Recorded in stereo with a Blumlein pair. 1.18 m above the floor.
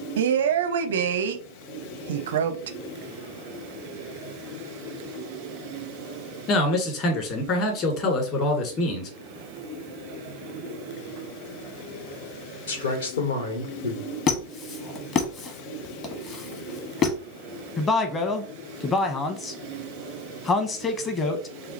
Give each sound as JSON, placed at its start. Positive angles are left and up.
{"t": 0.2, "sound": "a woman speaking", "azimuth_deg": -60, "distance_m": 0.6}
{"t": 6.5, "sound": "a man speaking", "azimuth_deg": 35, "distance_m": 1.2}
{"t": 12.7, "sound": "a man speaking", "azimuth_deg": 65, "distance_m": 1.1}
{"t": 14.3, "sound": "a squeak", "azimuth_deg": 30, "distance_m": 1.0}
{"t": 17.8, "sound": "a man speaking", "azimuth_deg": 20, "distance_m": 0.8}